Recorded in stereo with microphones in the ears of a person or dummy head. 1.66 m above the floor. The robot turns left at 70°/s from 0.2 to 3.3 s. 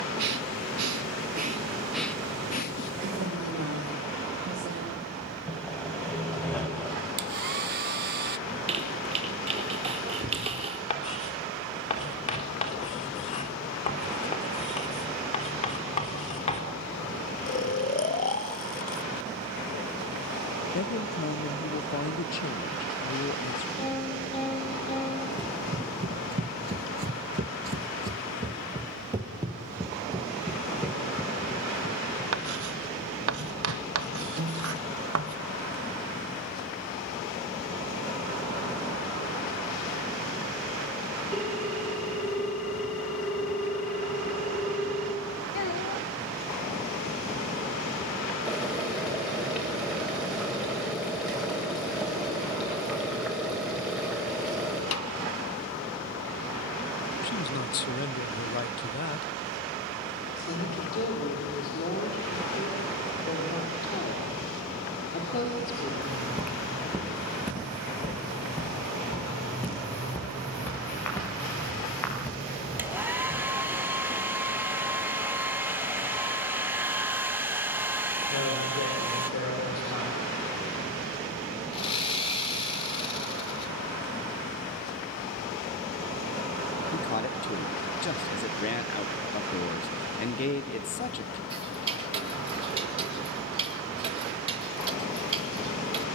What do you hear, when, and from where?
0.2 s breathing: 55° right (ahead or behind), 1.0 m; by 2.9 s 65° left (ahead or behind), 1.0 m
3.0 s a woman speaking: 75° right (ahead or behind), 3 m; by 5.0 s 85° right, 3 m
5.5 s sawing: 5° left (ahead or behind), 3 m
7.2 s a hair dryer: 55° right (ahead or behind), 0.7 m
8.5 s a squeak: 35° right (ahead or behind), 4 m
10.9 s writing: 35° left (ahead or behind), 3.5 m
17.5 s snoring: 40° left (ahead or behind), 0.8 m
20.7 s a woman speaking: 45° left (ahead or behind), 0.7 m
23.8 s a piano: 30° left (ahead or behind), 9.5 m
25.4 s running footsteps: 25° right (ahead or behind), 2 m; by 32.2 s 10° right (ahead or behind), 4.5 m
32.3 s writing: 70° right (ahead or behind), 1.2 m
34.4 s a piano: 55° right (ahead or behind), 1.0 m
41.3 s a ringtone: centre (ahead or behind), 3.5 m
45.5 s a child speaking: 55° left (ahead or behind), 0.9 m
48.5 s boiling: 5° right (ahead or behind), 8 m
54.9 s a snare drum: 80° left, 1.9 m
57.2 s a man speaking: 50° left (ahead or behind), 0.9 m
60.4 s a woman speaking: 45° left (ahead or behind), 5 m
66.0 s footsteps: 10° right (ahead or behind), 6.5 m; by 73.8 s 15° left (ahead or behind), 11 m
72.8 s a hair dryer: 10° right (ahead or behind), 1.0 m
78.3 s a man speaking: 85° left, 4.5 m
81.7 s sawing: 30° left (ahead or behind), 5 m
86.9 s a man speaking: 45° left (ahead or behind), 0.8 m
91.5 s ticking: 30° right (ahead or behind), 2.5 m